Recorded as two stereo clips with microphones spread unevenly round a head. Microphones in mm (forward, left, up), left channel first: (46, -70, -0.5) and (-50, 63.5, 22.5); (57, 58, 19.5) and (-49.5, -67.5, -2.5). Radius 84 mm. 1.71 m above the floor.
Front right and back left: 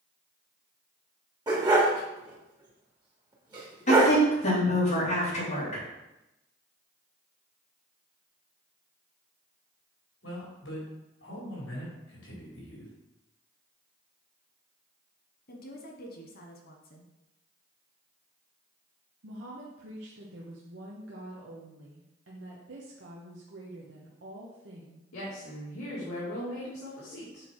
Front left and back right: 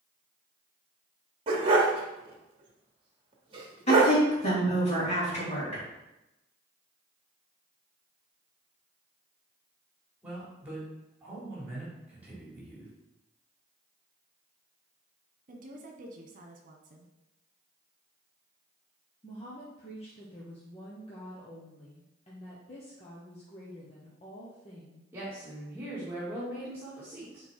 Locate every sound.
1.5 s a dog barking: 170° left, 1.4 m
3.9 s a woman speaking: 5° right, 4 m
10.2 s a man speaking: 45° right, 4 m
15.5 s a woman speaking: 90° right, 1.4 m
19.2 s a woman speaking: 105° left, 1.2 m
25.1 s a woman speaking: 50° right, 1.9 m